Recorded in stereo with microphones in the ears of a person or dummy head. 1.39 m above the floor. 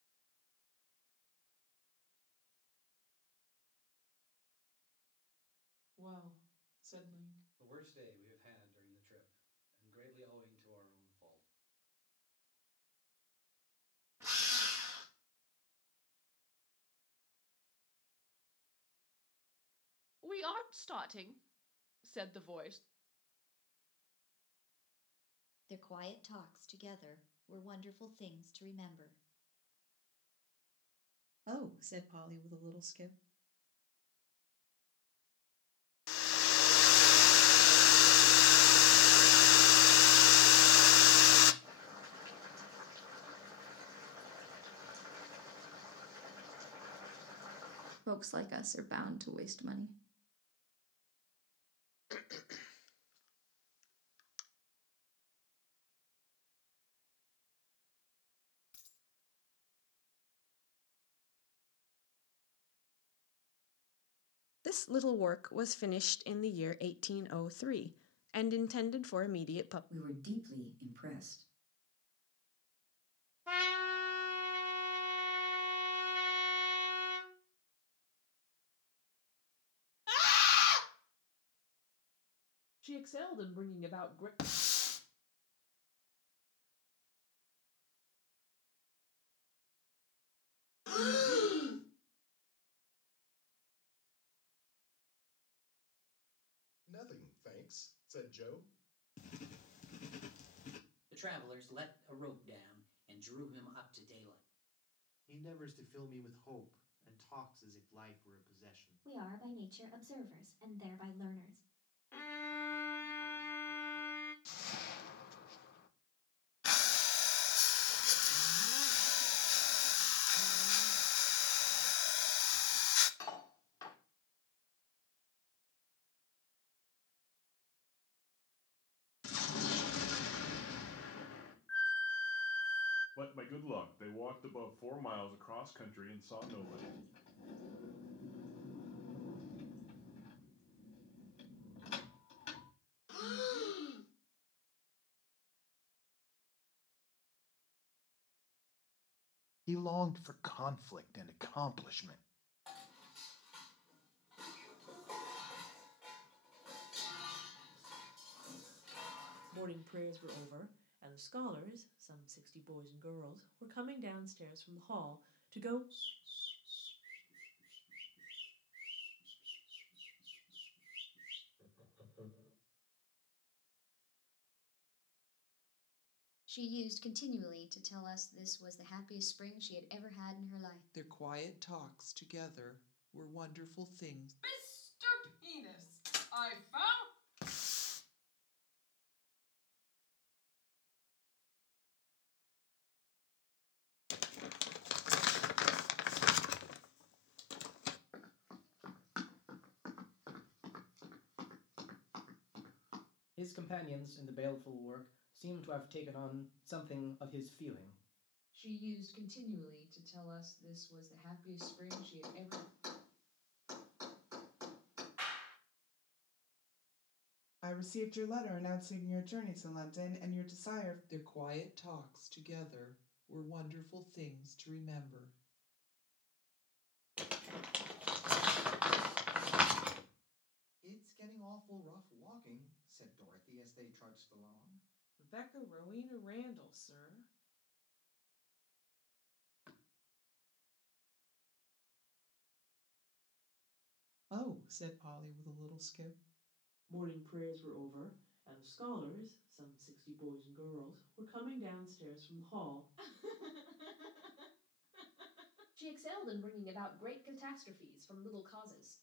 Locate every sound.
6.0 s a woman speaking: 30° right (ahead or behind), 3.5 m
7.6 s a man speaking: 40° right (ahead or behind), 2.5 m
14.2 s a drill: 10° right (ahead or behind), 2 m
20.2 s a woman speaking: 5° right (ahead or behind), 0.7 m
25.7 s a woman speaking: 40° left (ahead or behind), 1.5 m
31.5 s a woman speaking: 40° right (ahead or behind), 1.2 m
36.1 s a hair dryer: 65° left (ahead or behind), 0.6 m
41.6 s boiling: 20° right (ahead or behind), 4 m
48.1 s a woman speaking: 55° right (ahead or behind), 0.8 m
52.1 s throat clearing: 80° left, 0.7 m
58.7 s a dropped coin: 40° left (ahead or behind), 3 m
64.7 s a woman speaking: 70° left (ahead or behind), 0.5 m
69.9 s a woman speaking: 55° right (ahead or behind), 2 m
73.5 s a trumpet: 10° right (ahead or behind), 2 m
80.1 s a scream: 60° left (ahead or behind), 2.5 m
82.8 s a woman speaking: 40° left (ahead or behind), 0.8 m
84.4 s a hiss: 85° left, 1.9 m
90.9 s breathing: 70° left (ahead or behind), 1.2 m
96.9 s a man speaking: 55° left (ahead or behind), 3.5 m
99.2 s writing: 35° left (ahead or behind), 0.9 m
101.1 s a man speaking: 30° right (ahead or behind), 3 m
105.3 s a man speaking: 5° left (ahead or behind), 3.5 m
109.0 s a woman speaking: 20° right (ahead or behind), 4 m
112.1 s a violin: 10° left (ahead or behind), 0.6 m
114.5 s a whoosh: 55° left (ahead or behind), 1.2 m
116.6 s breathing: 60° left (ahead or behind), 0.6 m
123.2 s cutlery clinking: 20° left (ahead or behind), 2.0 m
129.2 s an explosion: 75° left (ahead or behind), 1.8 m
131.7 s a flute: 10° left (ahead or behind), 0.6 m
133.2 s a man speaking: 15° left (ahead or behind), 1.3 m
136.4 s a sliding door: 30° left (ahead or behind), 2 m
143.1 s breathing: 65° left (ahead or behind), 0.7 m
149.7 s a man speaking: 15° left (ahead or behind), 0.6 m
152.7 s dishes clattering: 5° right (ahead or behind), 3 m
159.5 s a woman speaking: 45° right (ahead or behind), 1.0 m
165.9 s a bird: 25° right (ahead or behind), 5 m
171.6 s laughter: 10° right (ahead or behind), 5 m
176.5 s a woman speaking: 80° left, 1.5 m
180.9 s a woman speaking: 70° left (ahead or behind), 1.2 m
184.4 s a shout: 55° left (ahead or behind), 3.5 m
186.1 s crushing: 55° left (ahead or behind), 2.5 m
187.4 s a hiss: 70° left (ahead or behind), 1.4 m
194.1 s crumpling: 55° left (ahead or behind), 0.5 m
198.1 s running footsteps: 5° left (ahead or behind), 3 m; by 203.0 s 35° right (ahead or behind), 4 m
203.4 s a man speaking: 30° left (ahead or behind), 1.0 m
208.5 s a woman speaking: 20° right (ahead or behind), 5 m
211.6 s a thud: 20° right (ahead or behind), 5 m
215.2 s a clap: 15° right (ahead or behind), 5.5 m
217.6 s a woman speaking: 35° left (ahead or behind), 1.7 m
221.1 s a woman speaking: 45° left (ahead or behind), 3 m
227.2 s crumpling: 10° right (ahead or behind), 0.9 m
230.8 s a man speaking: 25° right (ahead or behind), 4 m
235.2 s a woman speaking: 30° left (ahead or behind), 1.1 m
239.7 s tapping: 10° right (ahead or behind), 3 m
244.3 s a woman speaking: 35° right (ahead or behind), 1.1 m
246.9 s a woman speaking: 30° right (ahead or behind), 3 m
253.0 s laughter: 30° right (ahead or behind), 3.5 m
255.8 s a woman speaking: 25° right (ahead or behind), 5 m